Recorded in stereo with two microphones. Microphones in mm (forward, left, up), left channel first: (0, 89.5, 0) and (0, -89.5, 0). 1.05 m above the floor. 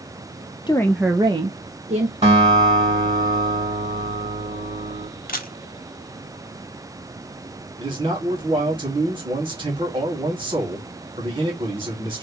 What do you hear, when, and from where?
0.7 s a woman speaking: 25° left (ahead or behind), 0.5 m; by 2.1 s 45° right (ahead or behind), 1.3 m
2.2 s a guitar: 35° right (ahead or behind), 2.5 m
5.3 s a camera shutter: 50° left (ahead or behind), 0.8 m
7.8 s a man speaking: 25° right (ahead or behind), 2.5 m